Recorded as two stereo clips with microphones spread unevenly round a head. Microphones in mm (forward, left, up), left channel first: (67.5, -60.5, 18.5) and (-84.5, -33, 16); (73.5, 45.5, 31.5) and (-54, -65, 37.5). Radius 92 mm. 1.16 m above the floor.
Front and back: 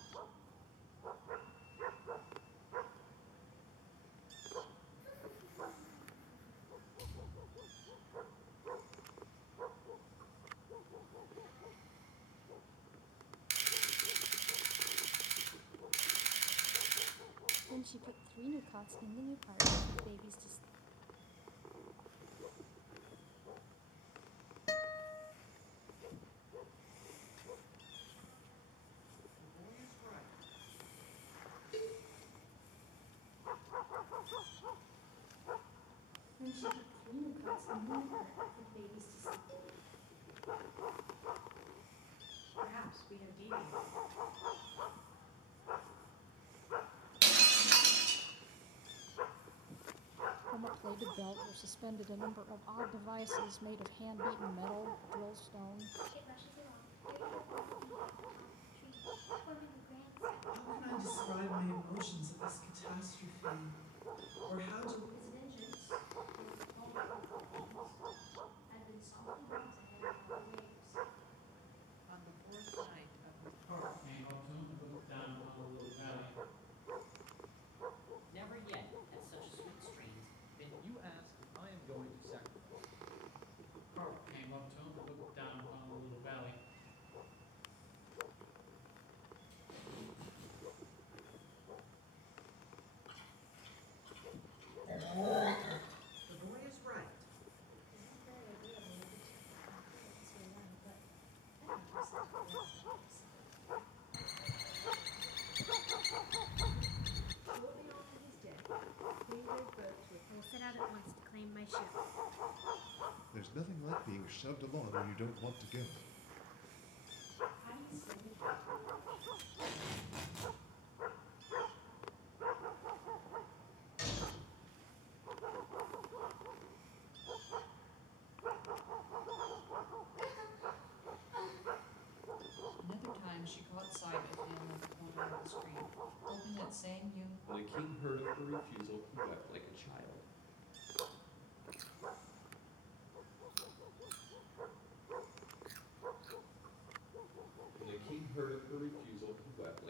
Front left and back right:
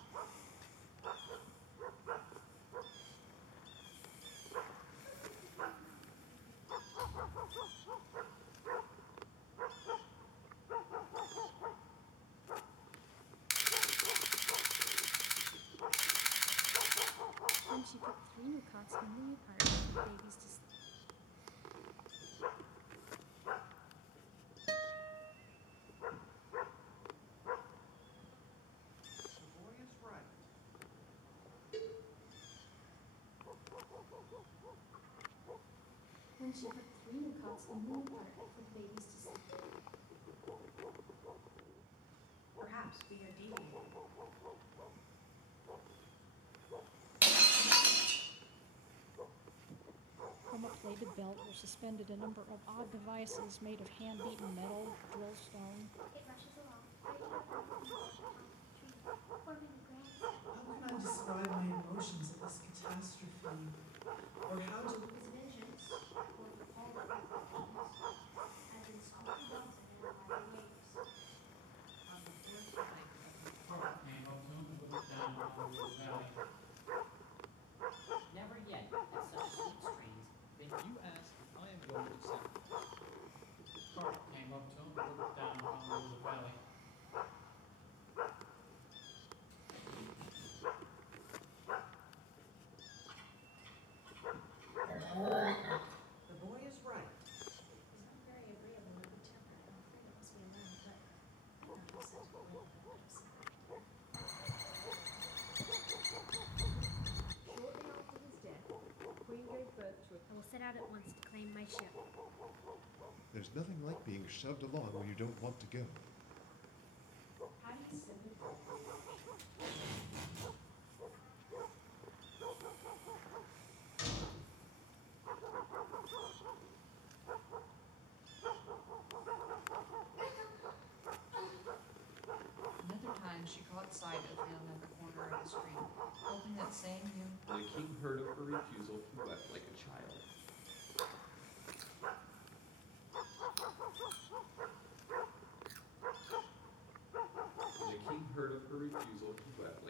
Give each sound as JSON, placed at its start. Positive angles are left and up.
{"t": 5.0, "sound": "laughter", "azimuth_deg": 25, "distance_m": 9.5}
{"t": 7.0, "sound": "a thud", "azimuth_deg": -15, "distance_m": 7.0}
{"t": 13.5, "sound": "a camera shutter", "azimuth_deg": 130, "distance_m": 0.8}
{"t": 17.7, "sound": "a woman speaking", "azimuth_deg": -135, "distance_m": 0.7}
{"t": 19.6, "sound": "a door slam", "azimuth_deg": -120, "distance_m": 0.8}
{"t": 24.7, "sound": "a guitar", "azimuth_deg": -75, "distance_m": 0.7}
{"t": 29.4, "sound": "a man speaking", "azimuth_deg": -40, "distance_m": 2.5}
{"t": 31.7, "sound": "a cowbell", "azimuth_deg": -35, "distance_m": 5.0}
{"t": 36.4, "sound": "a woman speaking", "azimuth_deg": 110, "distance_m": 2.5}
{"t": 39.5, "sound": "a cowbell", "azimuth_deg": 55, "distance_m": 1.7}
{"t": 42.6, "sound": "a woman speaking", "azimuth_deg": 35, "distance_m": 3.5}
{"t": 47.2, "sound": "breaking glass", "azimuth_deg": 140, "distance_m": 2.0}
{"t": 50.5, "sound": "a woman speaking", "azimuth_deg": -150, "distance_m": 0.5}
{"t": 56.1, "sound": "a woman speaking", "azimuth_deg": -35, "distance_m": 3.5}
{"t": 60.5, "sound": "a woman speaking", "azimuth_deg": -20, "distance_m": 7.0}
{"t": 65.1, "sound": "a woman speaking", "azimuth_deg": 35, "distance_m": 8.5}
{"t": 72.1, "sound": "a woman speaking", "azimuth_deg": -165, "distance_m": 1.9}
{"t": 73.7, "sound": "a man speaking", "azimuth_deg": 25, "distance_m": 9.0}
{"t": 78.3, "sound": "a man speaking", "azimuth_deg": -30, "distance_m": 4.0}
{"t": 80.8, "sound": "a man speaking", "azimuth_deg": 90, "distance_m": 1.4}
{"t": 83.9, "sound": "a man speaking", "azimuth_deg": -20, "distance_m": 5.0}
{"t": 89.5, "sound": "tape being pulled", "azimuth_deg": 20, "distance_m": 7.5}
{"t": 93.1, "sound": "chewing", "azimuth_deg": -60, "distance_m": 4.0}
{"t": 96.3, "sound": "a man speaking", "azimuth_deg": 160, "distance_m": 3.0}
{"t": 97.9, "sound": "a woman speaking", "azimuth_deg": 55, "distance_m": 5.0}
{"t": 104.1, "sound": "a bird", "azimuth_deg": -35, "distance_m": 0.6}
{"t": 107.5, "sound": "a man speaking", "azimuth_deg": 140, "distance_m": 1.4}
{"t": 110.3, "sound": "a woman speaking", "azimuth_deg": 10, "distance_m": 0.9}
{"t": 113.3, "sound": "a man speaking", "azimuth_deg": 15, "distance_m": 1.0}
{"t": 117.6, "sound": "a woman speaking", "azimuth_deg": 15, "distance_m": 6.5}
{"t": 119.4, "sound": "tape being pulled", "azimuth_deg": -105, "distance_m": 3.5}
{"t": 124.0, "sound": "a door slam", "azimuth_deg": 35, "distance_m": 5.0}
{"t": 130.2, "sound": "a gasp", "azimuth_deg": 95, "distance_m": 3.0}
{"t": 132.8, "sound": "a woman speaking", "azimuth_deg": -55, "distance_m": 2.5}
{"t": 137.4, "sound": "a man speaking", "azimuth_deg": -45, "distance_m": 2.5}
{"t": 141.0, "sound": "chewing", "azimuth_deg": -175, "distance_m": 0.8}
{"t": 147.8, "sound": "a man speaking", "azimuth_deg": 50, "distance_m": 3.5}